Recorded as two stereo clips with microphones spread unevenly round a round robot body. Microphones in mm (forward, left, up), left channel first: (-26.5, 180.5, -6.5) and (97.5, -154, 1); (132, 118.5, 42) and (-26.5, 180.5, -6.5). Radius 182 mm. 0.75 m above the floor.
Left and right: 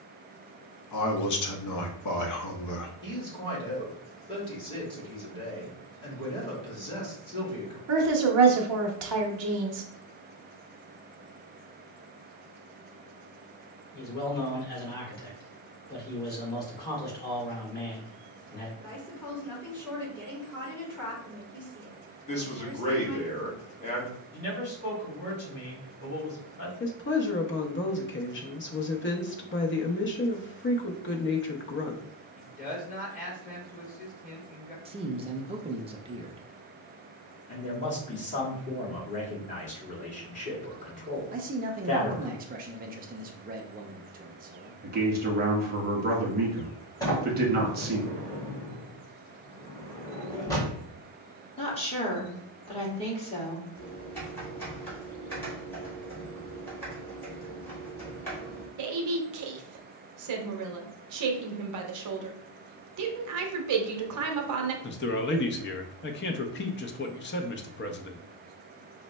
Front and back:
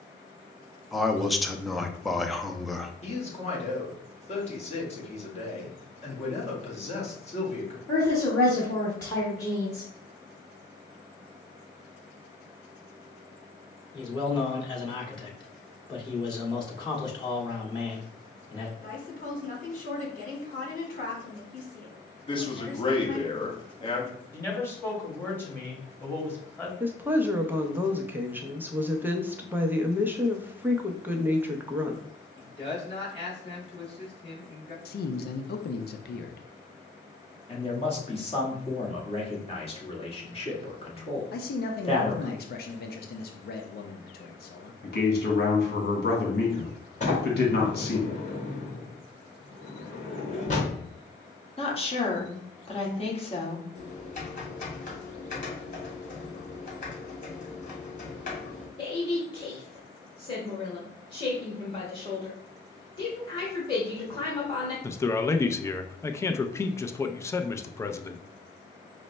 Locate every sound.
0.9 s a man speaking: 75° left, 0.8 m
3.0 s a man speaking: 35° left, 1.8 m
7.9 s a woman speaking: 105° right, 0.6 m
13.9 s a man speaking: 45° left, 2 m
18.8 s a woman speaking: 25° left, 2.5 m
22.3 s a man speaking: 45° left, 1.3 m
24.3 s a man speaking: 65° left, 2 m
26.8 s a woman speaking: 125° left, 0.5 m
32.4 s a man speaking: 40° left, 2 m
34.9 s a man speaking: straight ahead, 0.5 m
37.5 s a man speaking: 40° left, 1.7 m
41.3 s a man speaking: 15° right, 0.5 m
44.8 s a man speaking: 15° right, 1.3 m
47.0 s a sliding door: 30° left, 1.6 m
51.6 s a woman speaking: 40° left, 1.6 m
53.8 s typing on a keyboard: 25° left, 2 m
58.8 s a woman speaking: 100° right, 0.7 m
64.8 s a man speaking: 70° left, 0.5 m